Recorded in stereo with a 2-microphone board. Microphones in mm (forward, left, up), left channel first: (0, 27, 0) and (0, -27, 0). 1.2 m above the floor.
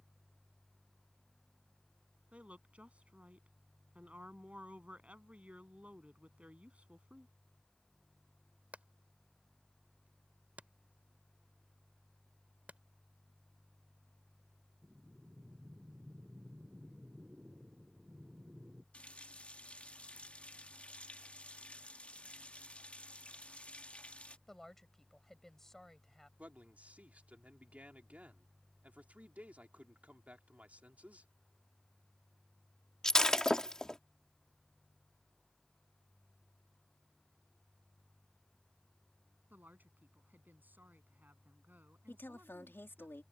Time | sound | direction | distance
2.3 | a woman speaking | 25° right (ahead or behind) | ?
8.7 | hammering | 30° right (ahead or behind) | ?
14.8 | breathing | 25° right (ahead or behind) | ?
18.9 | a running tap | 25° left (ahead or behind) | ?
24.5 | a woman speaking | 5° left (ahead or behind) | ?
26.4 | a man speaking | 30° right (ahead or behind) | ?
33.0 | breaking glass | 10° left (ahead or behind) | ?
39.5 | a woman speaking | 40° right (ahead or behind) | ?
42.1 | a woman speaking | 50° left (ahead or behind) | ?